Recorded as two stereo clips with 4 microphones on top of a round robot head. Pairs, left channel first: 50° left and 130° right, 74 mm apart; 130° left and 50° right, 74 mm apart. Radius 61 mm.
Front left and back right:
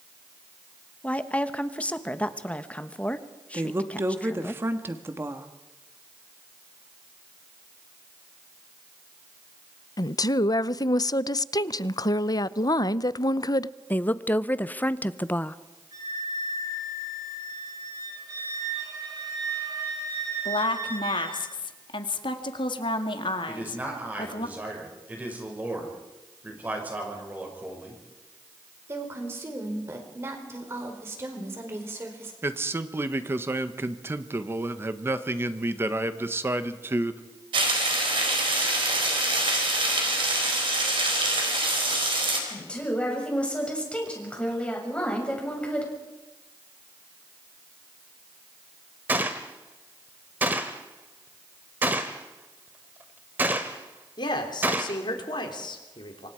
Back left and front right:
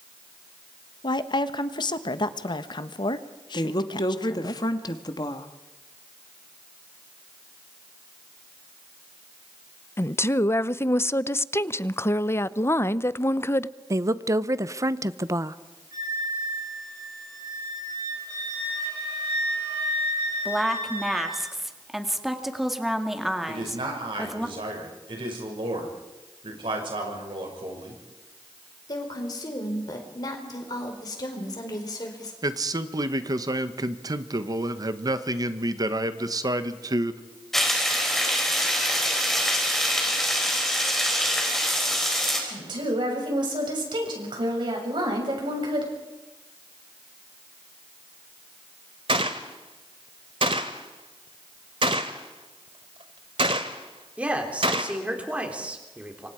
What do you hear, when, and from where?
1.0 s a woman speaking: 125° left, 1.3 m
3.5 s a woman speaking: 170° left, 1.5 m
10.0 s a woman speaking: 80° left, 0.6 m
13.9 s a woman speaking: 15° right, 0.8 m
15.9 s a flute: 90° right, 8.5 m
20.4 s a woman speaking: 40° left, 2 m
23.5 s a man speaking: 60° right, 6 m
28.9 s a woman speaking: 170° left, 4.5 m
32.4 s a man speaking: 75° right, 1.5 m
37.5 s frying: 140° right, 4.5 m
42.5 s a woman speaking: 25° right, 7 m
49.1 s a gunshot: 65° right, 1.0 m
54.2 s a man speaking: 25° left, 3.5 m